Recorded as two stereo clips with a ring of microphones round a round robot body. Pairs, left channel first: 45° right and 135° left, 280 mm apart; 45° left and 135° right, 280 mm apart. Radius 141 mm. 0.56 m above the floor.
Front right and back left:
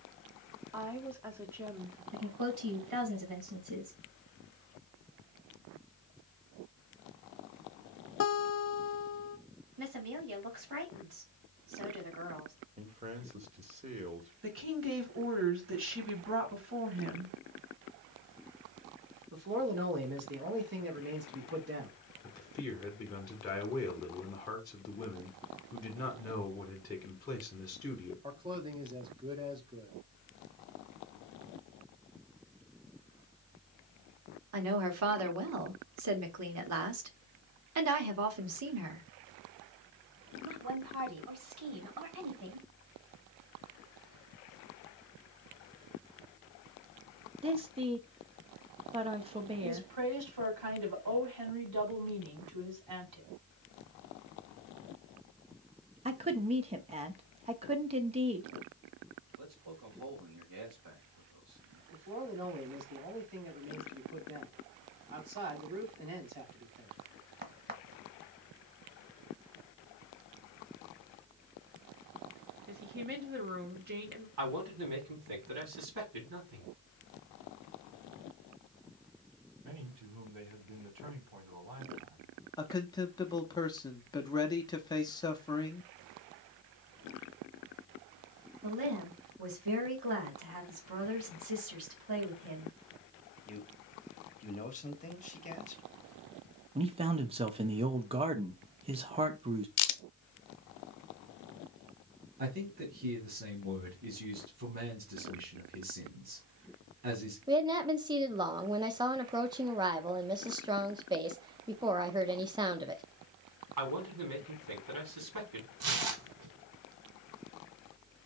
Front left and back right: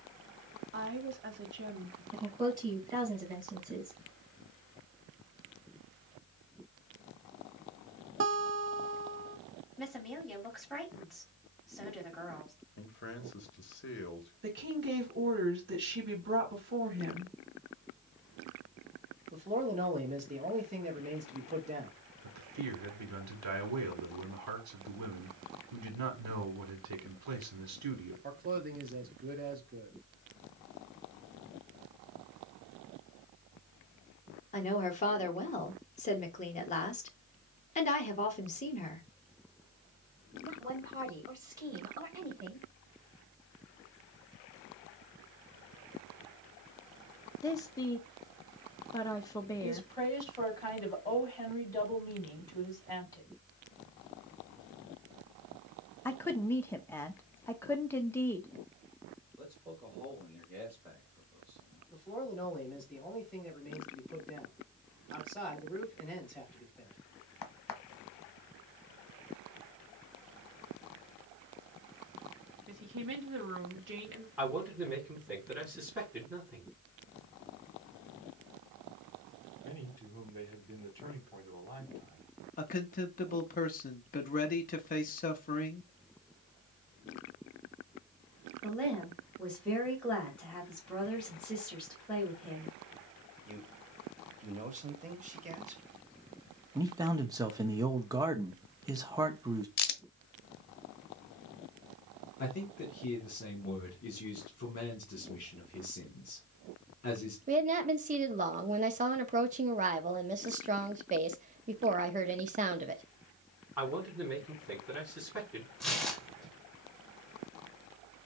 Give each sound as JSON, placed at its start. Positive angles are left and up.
{"t": 0.7, "sound": "a woman speaking", "azimuth_deg": -150, "distance_m": 1.0}
{"t": 2.1, "sound": "a woman speaking", "azimuth_deg": 150, "distance_m": 3.5}
{"t": 8.2, "sound": "a guitar", "azimuth_deg": -90, "distance_m": 0.5}
{"t": 9.8, "sound": "a woman speaking", "azimuth_deg": 135, "distance_m": 3.0}
{"t": 12.8, "sound": "a man speaking", "azimuth_deg": 75, "distance_m": 1.2}
{"t": 14.4, "sound": "a woman speaking", "azimuth_deg": 175, "distance_m": 2.0}
{"t": 19.3, "sound": "a man speaking", "azimuth_deg": 170, "distance_m": 1.6}
{"t": 22.2, "sound": "a man speaking", "azimuth_deg": -125, "distance_m": 1.7}
{"t": 28.2, "sound": "a man speaking", "azimuth_deg": -165, "distance_m": 1.1}
{"t": 34.5, "sound": "a woman speaking", "azimuth_deg": 110, "distance_m": 1.2}
{"t": 40.4, "sound": "a woman speaking", "azimuth_deg": 145, "distance_m": 3.0}
{"t": 47.4, "sound": "a woman speaking", "azimuth_deg": 105, "distance_m": 0.7}
{"t": 49.6, "sound": "a woman speaking", "azimuth_deg": 125, "distance_m": 3.5}
{"t": 56.0, "sound": "a woman speaking", "azimuth_deg": 115, "distance_m": 0.7}
{"t": 59.4, "sound": "a man speaking", "azimuth_deg": 140, "distance_m": 3.0}
{"t": 61.9, "sound": "a man speaking", "azimuth_deg": 130, "distance_m": 3.5}
{"t": 67.4, "sound": "a crack", "azimuth_deg": 75, "distance_m": 1.2}
{"t": 72.7, "sound": "a woman speaking", "azimuth_deg": -175, "distance_m": 1.5}
{"t": 74.4, "sound": "a man speaking", "azimuth_deg": 140, "distance_m": 4.5}
{"t": 79.6, "sound": "a man speaking", "azimuth_deg": 125, "distance_m": 4.0}
{"t": 82.6, "sound": "a man speaking", "azimuth_deg": 20, "distance_m": 0.7}
{"t": 88.6, "sound": "a woman speaking", "azimuth_deg": 130, "distance_m": 2.5}
{"t": 93.5, "sound": "a man speaking", "azimuth_deg": -90, "distance_m": 1.2}
{"t": 96.8, "sound": "a man speaking", "azimuth_deg": 165, "distance_m": 0.6}
{"t": 99.8, "sound": "a crack", "azimuth_deg": -15, "distance_m": 0.8}
{"t": 102.4, "sound": "a man speaking", "azimuth_deg": 95, "distance_m": 2.0}
{"t": 107.5, "sound": "a woman speaking", "azimuth_deg": -165, "distance_m": 0.7}
{"t": 113.8, "sound": "a man speaking", "azimuth_deg": 140, "distance_m": 4.5}
{"t": 115.8, "sound": "tearing paper", "azimuth_deg": 135, "distance_m": 1.3}